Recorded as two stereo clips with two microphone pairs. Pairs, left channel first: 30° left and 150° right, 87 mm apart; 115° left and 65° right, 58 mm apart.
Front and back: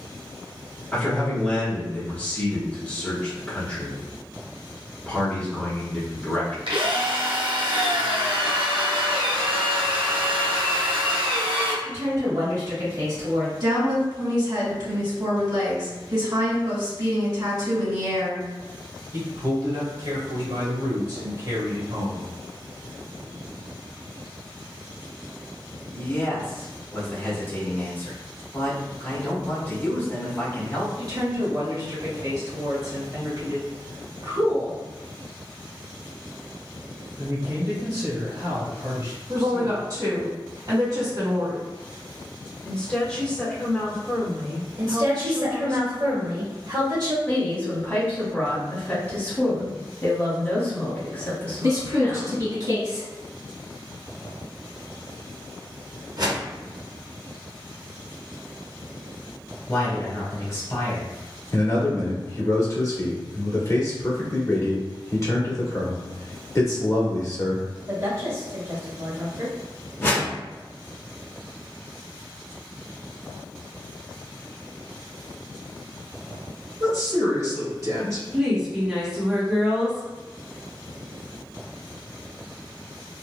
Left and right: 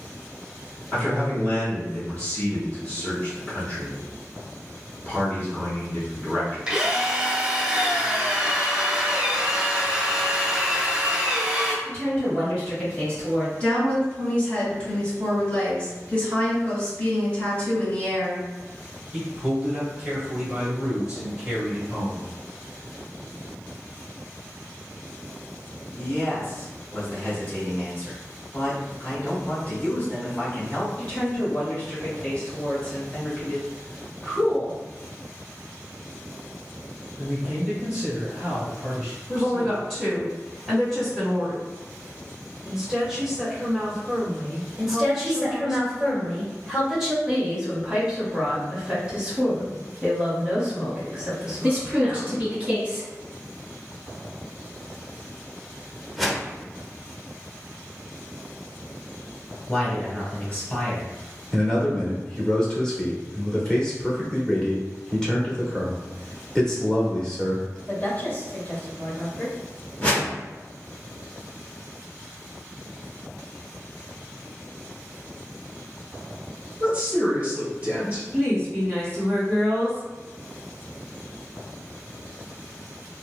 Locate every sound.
0.9 s a man speaking: 80° left, 1.3 m
6.7 s a drill: 140° right, 0.6 m
11.8 s a woman speaking: 170° right, 1.9 m
13.6 s a woman speaking: 175° left, 1.8 m
19.1 s a man speaking: 135° right, 1.4 m
25.9 s a man speaking: 65° left, 1.3 m
31.0 s a woman speaking: 175° left, 1.6 m
37.2 s a man speaking: 140° right, 1.8 m
39.3 s a woman speaking: 165° right, 1.6 m
42.6 s a woman speaking: 15° right, 0.8 m
44.8 s a woman speaking: 150° right, 1.3 m
47.3 s a woman speaking: 20° right, 1.1 m
51.6 s a woman speaking: 125° right, 1.8 m
56.2 s a whoosh: 155° right, 0.6 m
59.7 s a man speaking: 50° left, 1.4 m
61.5 s a man speaking: 35° left, 1.0 m
67.9 s a woman speaking: 170° left, 1.4 m
70.0 s a whoosh: 65° left, 0.9 m
76.8 s a woman speaking: 125° right, 1.9 m
78.3 s a woman speaking: 145° left, 1.1 m